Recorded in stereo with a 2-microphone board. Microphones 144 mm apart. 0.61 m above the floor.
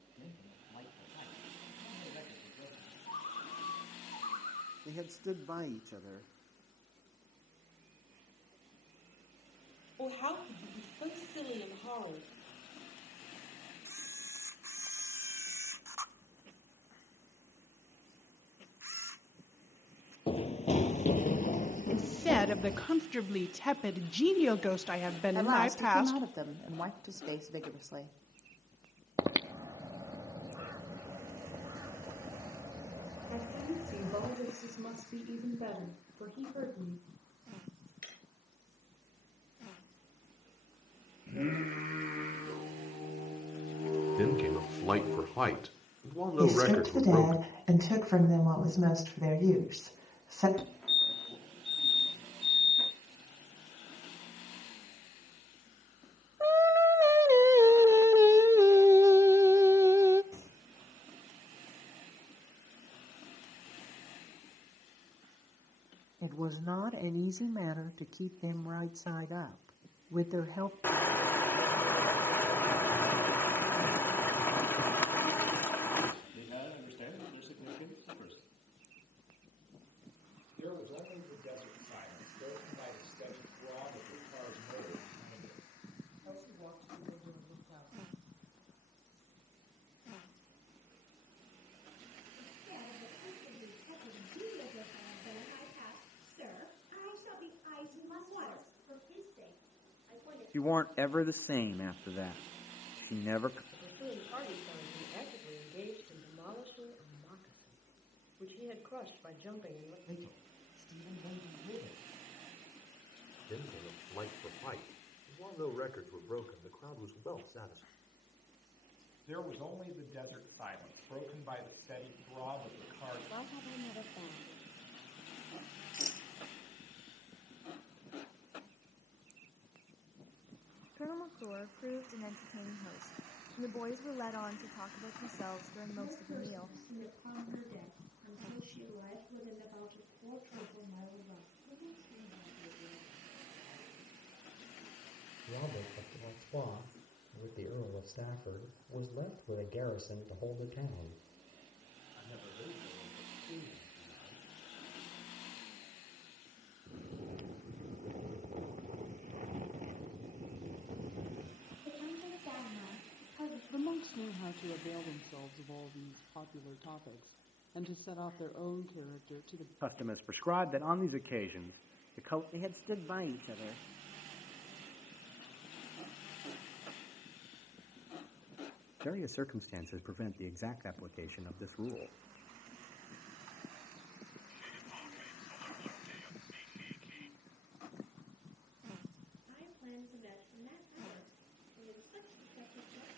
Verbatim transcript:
They had stood by each other. Or how could you be so silly and horrid? Instead of the comfortably tepid, genial ghost I have been At in last, my past... He came out of them and wiped his face vigorously. I fancy Balthus must be even better, for he heard me. Then came a flight for height. While no records were broken, the dead and took from them what was most for their use. Set It was not an easy matter to keep them right side up. With their help... You weren't ever the same after that. She never... The pursuing party found him actively engaged in demolishing a moccasin, which he had crushed by jumping and... They told Stephen went to wood. Then came a flight for fight. And while no records were broken, the crowd was well satisfied. There was only the desert silence, broken by the steady throb of the car's... Well, have I never found it? Colonel McClure proved an entertaining host, and the boys were led on to talk about themselves during most of the meal. Stood upon her deck until she arrived within about a quarter of a mile run. Robert of Francois, with the Earl of Stafford, was left with a garrison to hold the town. I never heard there was a queen. The monks knew how to avail themselves of all these popular topics, and to set off their own character to the... Custom has prescribed that on these occasions, the co- they had stood by each other. Various circumstances prevent the exact application of this rule. I plan to match from that hour, and in such deceptive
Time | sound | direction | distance
0.2 | a man speaking | 65° left (ahead or behind) | 3.5 m
3.1 | a bird | 60° left (ahead or behind) | 1.6 m
4.8 | a man speaking | 20° right (ahead or behind) | 0.8 m
10.0 | a woman speaking | 45° left (ahead or behind) | 2 m
13.8 | a camera shutter | 15° right (ahead or behind) | 0.5 m
20.3 | running footsteps | 40° left (ahead or behind) | 0.7 m
21.9 | a woman speaking | 5° left (ahead or behind) | 0.7 m
25.4 | a woman speaking | 20° right (ahead or behind) | 1.3 m
29.2 | breathing | 25° right (ahead or behind) | 0.7 m
33.3 | a woman speaking | 50° right (ahead or behind) | 3 m
38.0 | breaking glass | 85° right | 5.5 m
41.3 | singing | 85° right | 4.5 m
44.2 | a man speaking | centre (ahead or behind) | 2 m
46.4 | a woman speaking | 25° right (ahead or behind) | 5.5 m
50.6 | a fire alarm | 5° left (ahead or behind) | 2 m
56.4 | singing | 20° right (ahead or behind) | 0.7 m
60.3 | a gunshot | 20° right (ahead or behind) | 3.5 m
66.2 | a woman speaking | 25° right (ahead or behind) | 0.8 m
70.8 | crushing | 15° left (ahead or behind) | 1.4 m
76.2 | a man speaking | 45° left (ahead or behind) | 3.5 m
80.6 | a man speaking | 75° right (ahead or behind) | 9.5 m
86.2 | a woman speaking | 45° right (ahead or behind) | 3.5 m
92.4 | a woman speaking | 75° right (ahead or behind) | 5.5 m
97.9 | a woman speaking | 50° right (ahead or behind) | 6.5 m
100.5 | a man speaking | 15° left (ahead or behind) | 0.5 m
103.7 | a woman speaking | 10° right (ahead or behind) | 3.5 m
110.1 | a man speaking | 25° right (ahead or behind) | 4 m
113.5 | a man speaking | 20° left (ahead or behind) | 2 m
119.3 | a man speaking | 10° right (ahead or behind) | 4 m
123.3 | a woman speaking | 35° left (ahead or behind) | 1.6 m
125.9 | a rattle | 70° left (ahead or behind) | 1.7 m
131.0 | a woman speaking | 20° left (ahead or behind) | 0.6 m
136.0 | a woman speaking | 70° right (ahead or behind) | 5 m
141.6 | a woman speaking | 60° right (ahead or behind) | 9 m
145.5 | a man speaking | 70° left (ahead or behind) | 2.5 m
152.2 | a man speaking | 35° right (ahead or behind) | 4 m
156.9 | snoring | 60° right (ahead or behind) | 0.7 m
161.8 | a woman speaking | 35° right (ahead or behind) | 4.5 m
163.7 | a woman speaking | 35° left (ahead or behind) | 1.1 m
169.8 | a man speaking | 15° right (ahead or behind) | 0.6 m
172.5 | a man speaking | 15° right (ahead or behind) | 0.6 m
179.0 | a man speaking | 20° left (ahead or behind) | 0.7 m
184.5 | whispering | 5° right (ahead or behind) | 3 m
189.5 | a woman speaking | 60° right (ahead or behind) | 8.5 m